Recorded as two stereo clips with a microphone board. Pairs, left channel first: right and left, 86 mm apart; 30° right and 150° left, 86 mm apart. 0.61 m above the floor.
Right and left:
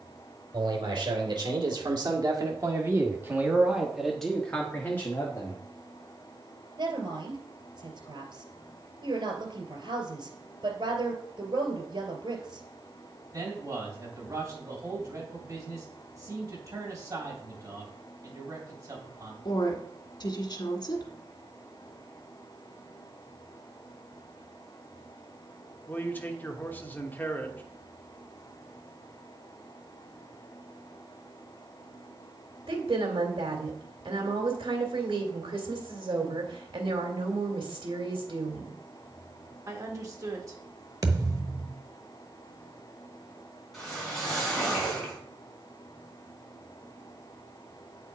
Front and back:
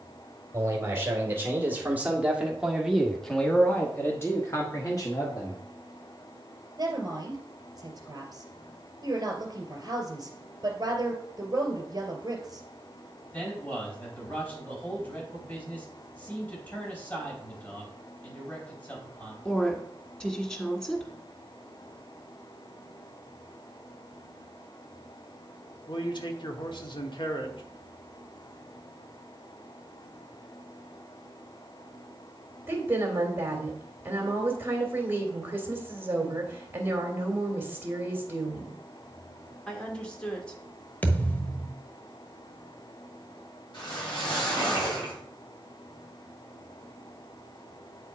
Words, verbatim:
only by showing the changes from some definite point of view can we arrive at a due comprehension of them. Never mind, said Scraps. We are not looking for houses, but rather the road of yellow bricks. Then it was that the rush of the whole dreadful business seemed to turn aside from the dog and direct itself upon... Or did you chance it? Will you take your horses and carriage? They've been a month at it, and I'm always kind of relieved when Christmas is over and there are no more mysterious doom. I understood.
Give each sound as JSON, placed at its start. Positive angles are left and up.
{"t": 0.5, "sound": "a man speaking", "azimuth_deg": 95, "distance_m": 2.5}
{"t": 6.8, "sound": "a woman speaking", "azimuth_deg": 110, "distance_m": 2.5}
{"t": 13.3, "sound": "a man speaking", "azimuth_deg": 40, "distance_m": 4.0}
{"t": 19.4, "sound": "a woman speaking", "azimuth_deg": -110, "distance_m": 1.6}
{"t": 25.9, "sound": "a man speaking", "azimuth_deg": -25, "distance_m": 1.2}
{"t": 32.7, "sound": "a woman speaking", "azimuth_deg": 85, "distance_m": 2.5}
{"t": 39.7, "sound": "a woman speaking", "azimuth_deg": 45, "distance_m": 1.8}
{"t": 41.0, "sound": "a thud", "azimuth_deg": 40, "distance_m": 1.0}
{"t": 43.7, "sound": "a whoosh", "azimuth_deg": 0, "distance_m": 5.0}